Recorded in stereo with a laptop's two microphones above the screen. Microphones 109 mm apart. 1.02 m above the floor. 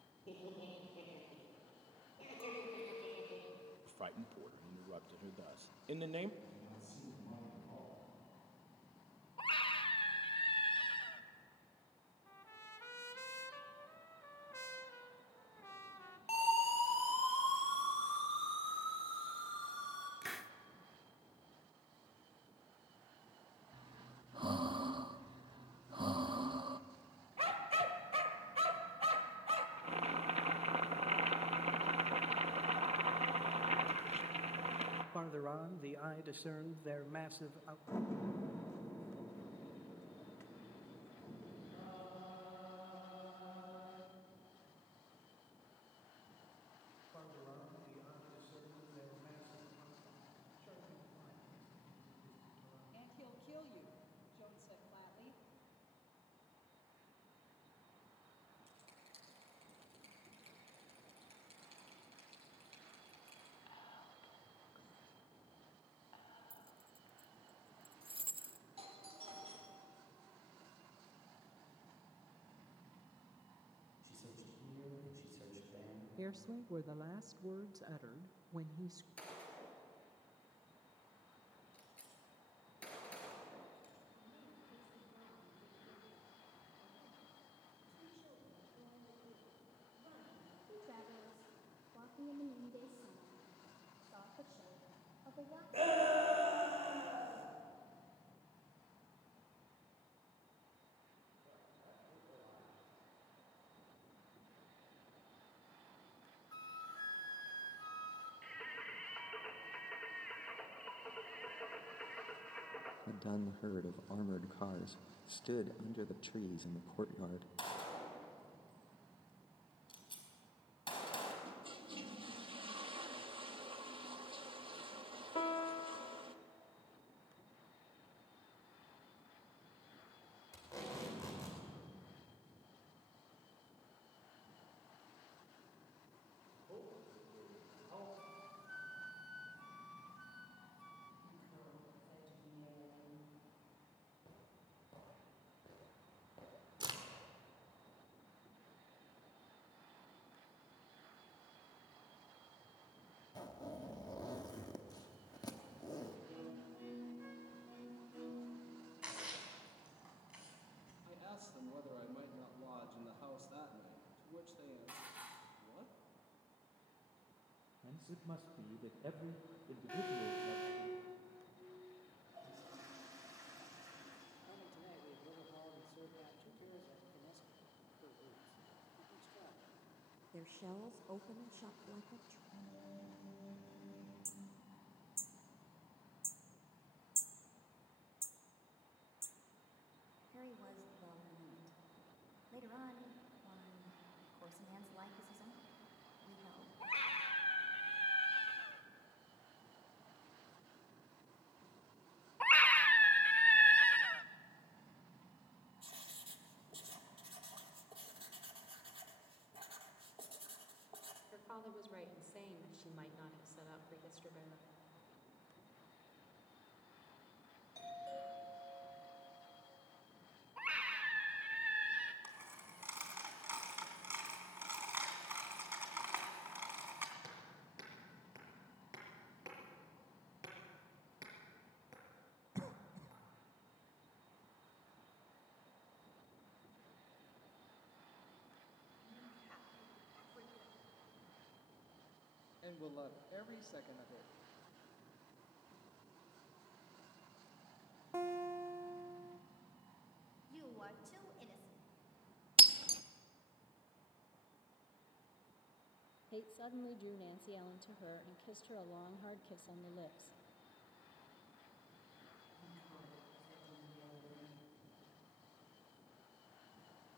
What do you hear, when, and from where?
0.3 s laughter: 75° left (ahead or behind), 3.5 m
2.4 s a clink: 55° left (ahead or behind), 0.7 m
3.9 s a man speaking: 70° right (ahead or behind), 0.8 m
6.4 s a man speaking: 90° left, 9 m
9.4 s a scream: 50° left (ahead or behind), 1.0 m
12.3 s a trumpet: 25° left (ahead or behind), 1.4 m
16.3 s a siren: 80° left, 6.5 m; by 20.1 s 40° left (ahead or behind), 6 m
20.2 s a hiss: centre (ahead or behind), 0.8 m
23.7 s breathing: 50° right (ahead or behind), 0.5 m
27.4 s a dog barking: 70° right (ahead or behind), 1.5 m
29.8 s boiling: 80° right, 1.0 m
35.1 s a man speaking: 15° right (ahead or behind), 0.5 m
37.9 s a door slam: 25° left (ahead or behind), 1.6 m
41.7 s singing: 60° left (ahead or behind), 8 m
47.1 s a man speaking: 15° left (ahead or behind), 5.5 m
52.9 s a woman speaking: 65° left (ahead or behind), 2.5 m
58.7 s a finger snap: 65° right (ahead or behind), 6 m
63.7 s whispering: 50° left (ahead or behind), 0.9 m
66.5 s keys jangling: 55° right (ahead or behind), 0.7 m
68.8 s a doorbell: 70° right (ahead or behind), 4.5 m
74.0 s a man speaking: 25° right (ahead or behind), 4 m
76.2 s a woman speaking: 35° right (ahead or behind), 0.6 m
79.2 s a gunshot: 15° left (ahead or behind), 3.5 m
84.1 s a woman speaking: 80° right, 3.5 m
90.7 s a woman speaking: 35° right (ahead or behind), 2.0 m
95.7 s a shout: 75° right (ahead or behind), 5.5 m
101.5 s a man speaking: 65° right (ahead or behind), 4.5 m
106.5 s a flute: 40° left (ahead or behind), 0.9 m
108.4 s singing: 10° left (ahead or behind), 1.6 m
113.1 s a man speaking: 50° left (ahead or behind), 0.6 m
117.6 s a gunshot: 50° left (ahead or behind), 4.5 m
121.5 s a toilet flushing: 50° right (ahead or behind), 0.9 m
125.3 s a piano: 60° left (ahead or behind), 1.1 m
130.5 s tape being pulled: 30° left (ahead or behind), 4.5 m
136.5 s a man speaking: 40° right (ahead or behind), 5 m
138.2 s a flute: centre (ahead or behind), 1.6 m
141.2 s a woman speaking: 45° left (ahead or behind), 7.5 m
144.2 s footsteps: 45° left (ahead or behind), 10 m; by 147.8 s 55° left (ahead or behind), 9.5 m
146.8 s a crack: 45° right (ahead or behind), 2.5 m
153.3 s a zipper: 40° left (ahead or behind), 1.3 m
156.3 s a violin: 20° right (ahead or behind), 4 m
159.0 s a splash: 10° right (ahead or behind), 6.5 m
161.1 s a man speaking: 65° right (ahead or behind), 1.7 m
164.9 s dishes clattering: 15° right (ahead or behind), 1.9 m
167.8 s a man speaking: 50° right (ahead or behind), 1.2 m
169.9 s an alarm: 10° left (ahead or behind), 9 m
172.3 s a toilet flushing: 30° right (ahead or behind), 3 m
174.5 s a man speaking: 65° left (ahead or behind), 2 m
180.3 s a woman speaking: 25° right (ahead or behind), 0.7 m
182.5 s a guitar: 65° left (ahead or behind), 7.5 m
184.2 s hammering: 20° right (ahead or behind), 0.7 m
190.3 s a woman speaking: 30° right (ahead or behind), 1.9 m
196.8 s a scream: 60° left (ahead or behind), 1.4 m
202.4 s a scream: 15° left (ahead or behind), 0.7 m
205.8 s writing: 60° right (ahead or behind), 1.7 m
211.3 s a woman speaking: 10° right (ahead or behind), 3.5 m
217.8 s a doorbell: 30° right (ahead or behind), 7 m
220.6 s a scream: 10° right (ahead or behind), 1.5 m
222.2 s a dropped coin: 20° right (ahead or behind), 3 m
227.2 s hammering: 30° right (ahead or behind), 7 m
232.6 s a cough: 30° right (ahead or behind), 0.8 m
238.9 s a woman speaking: 5° left (ahead or behind), 4.5 m
242.6 s a woman speaking: 40° left (ahead or behind), 1.3 m
248.1 s a guitar: 25° right (ahead or behind), 0.8 m
250.5 s a woman speaking: centre (ahead or behind), 2 m
252.6 s breaking glass: 55° right (ahead or behind), 0.7 m
256.3 s a woman speaking: 50° left (ahead or behind), 0.7 m
262.6 s a woman speaking: 20° left (ahead or behind), 8.5 m